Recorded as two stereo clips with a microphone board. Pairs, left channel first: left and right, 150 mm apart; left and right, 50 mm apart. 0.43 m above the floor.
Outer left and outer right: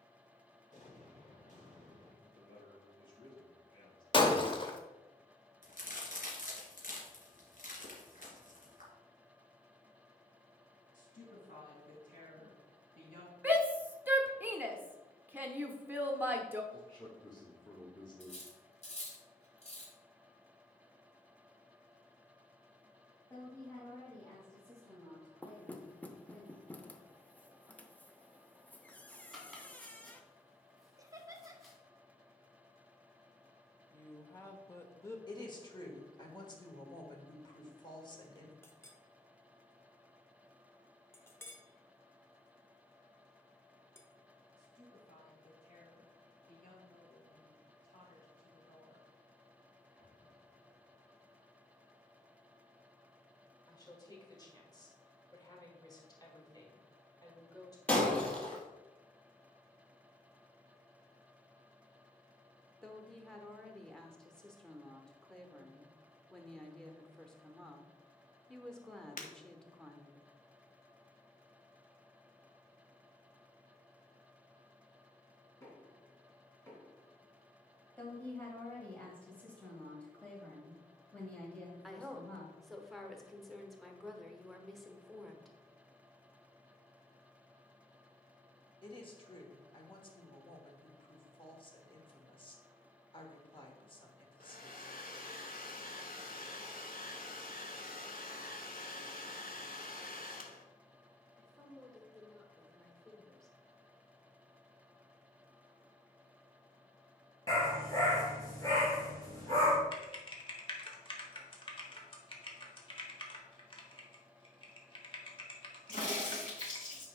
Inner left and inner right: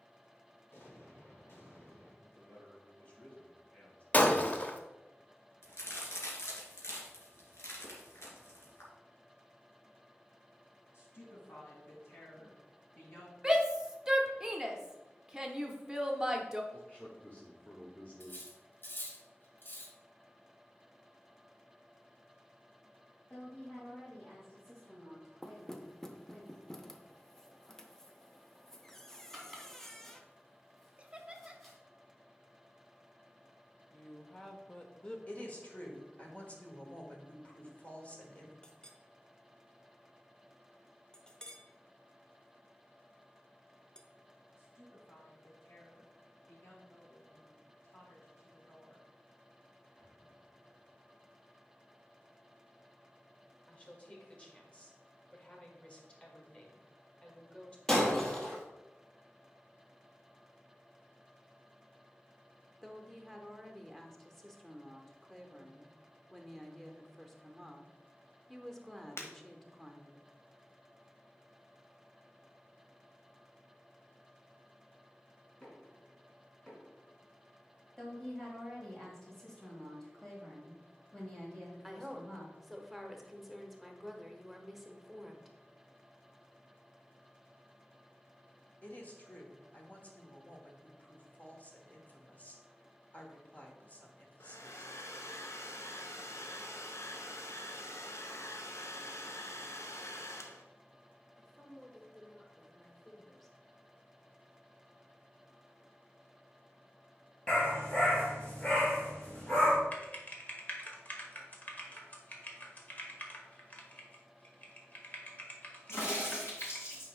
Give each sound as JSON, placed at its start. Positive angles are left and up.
{"t": 0.7, "sound": "an explosion", "side_deg": 60, "distance_m": 3.0}
{"t": 2.2, "sound": "a man speaking", "side_deg": 35, "distance_m": 2.5}
{"t": 4.1, "sound": "breaking glass", "side_deg": 35, "distance_m": 0.8}
{"t": 5.6, "sound": "a crack", "side_deg": 65, "distance_m": 2.0}
{"t": 10.9, "sound": "a woman speaking", "side_deg": 70, "distance_m": 3.0}
{"t": 13.4, "sound": "a shout", "side_deg": -10, "distance_m": 1.0}
{"t": 16.7, "sound": "a man speaking", "side_deg": 25, "distance_m": 1.3}
{"t": 18.2, "sound": "cutlery clinking", "side_deg": 50, "distance_m": 1.5}
{"t": 23.3, "sound": "a woman speaking", "side_deg": 15, "distance_m": 2.5}
{"t": 25.4, "sound": "knocking", "side_deg": 10, "distance_m": 0.6}
{"t": 29.3, "sound": "chopping", "side_deg": 0, "distance_m": 2.0}
{"t": 31.0, "sound": "laughter", "side_deg": -20, "distance_m": 0.9}
{"t": 33.9, "sound": "a woman speaking", "side_deg": 20, "distance_m": 1.0}
{"t": 35.3, "sound": "a woman speaking", "side_deg": 30, "distance_m": 1.5}
{"t": 38.6, "sound": "a clink", "side_deg": 15, "distance_m": 0.7}
{"t": 44.6, "sound": "a woman speaking", "side_deg": 70, "distance_m": 2.0}
{"t": 50.0, "sound": "an explosion", "side_deg": 30, "distance_m": 3.5}
{"t": 53.7, "sound": "a woman speaking", "side_deg": 25, "distance_m": 1.7}
{"t": 57.9, "sound": "breaking glass", "side_deg": 10, "distance_m": 1.8}
{"t": 62.8, "sound": "a woman speaking", "side_deg": 5, "distance_m": 0.9}
{"t": 69.2, "sound": "breaking glass", "side_deg": 65, "distance_m": 1.2}
{"t": 75.6, "sound": "knocking", "side_deg": 20, "distance_m": 3.5}
{"t": 78.0, "sound": "a woman speaking", "side_deg": 10, "distance_m": 2.0}
{"t": 81.8, "sound": "a woman speaking", "side_deg": 0, "distance_m": 1.0}
{"t": 88.8, "sound": "a woman speaking", "side_deg": 35, "distance_m": 1.2}
{"t": 94.4, "sound": "a hair dryer", "side_deg": 75, "distance_m": 0.9}
{"t": 101.4, "sound": "a woman speaking", "side_deg": 5, "distance_m": 1.1}
{"t": 107.5, "sound": "a dog barking", "side_deg": 25, "distance_m": 3.0}
{"t": 109.9, "sound": "typing on a keyboard", "side_deg": 35, "distance_m": 1.2}
{"t": 115.9, "sound": "a crack", "side_deg": 65, "distance_m": 3.5}